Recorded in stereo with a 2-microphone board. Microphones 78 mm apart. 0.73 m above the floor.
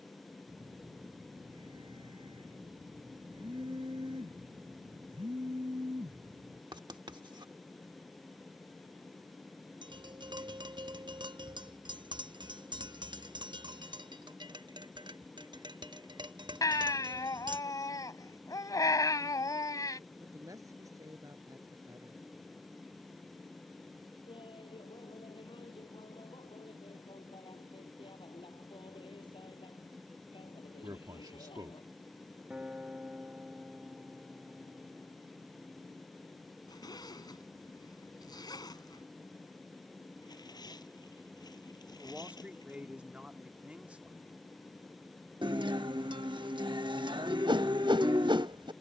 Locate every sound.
0.5 s a phone buzzing: 80° right
6.7 s writing: 65° right (ahead or behind)
9.8 s tapping: 65° right (ahead or behind)
16.6 s a baby crying: 45° left (ahead or behind)
20.2 s a woman speaking: 40° right (ahead or behind)
24.2 s laughter: 85° left
30.8 s a man speaking: 55° right (ahead or behind)
32.5 s a guitar: 15° right (ahead or behind)
36.7 s a zipper: 55° left (ahead or behind)
40.2 s tearing paper: 55° left (ahead or behind)
42.0 s a man speaking: 15° right (ahead or behind)
45.4 s a guitar: 70° right (ahead or behind)
47.5 s a whoosh: 75° right (ahead or behind)